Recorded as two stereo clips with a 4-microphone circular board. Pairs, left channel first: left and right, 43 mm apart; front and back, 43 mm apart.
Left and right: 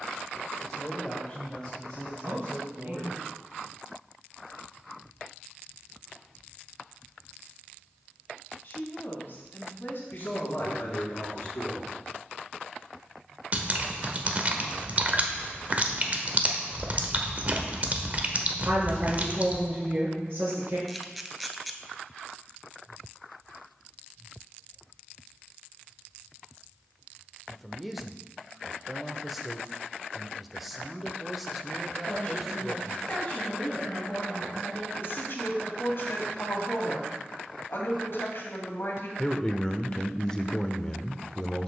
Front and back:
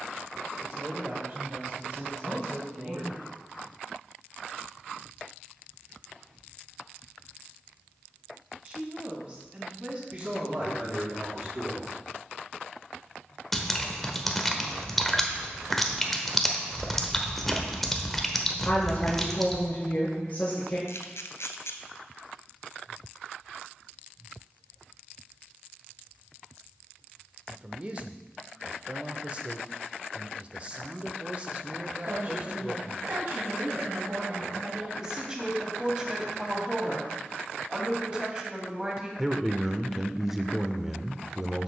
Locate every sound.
0.6 s a man speaking: 160° left, 1.8 m; by 3.1 s 155° left, 4.5 m
2.1 s a man speaking: 115° right, 3 m
8.6 s a woman speaking: 130° left, 3 m
10.1 s a man speaking: 125° left, 4 m
13.5 s dripping: 80° right, 1.1 m
18.6 s a woman speaking: 55° right, 5.5 m
20.9 s a camera shutter: straight ahead, 1.0 m
27.5 s a man speaking: 175° right, 0.9 m
32.0 s a woman speaking: 145° left, 2.5 m
35.0 s a woman speaking: 110° left, 2.5 m
39.2 s a man speaking: 110° left, 0.8 m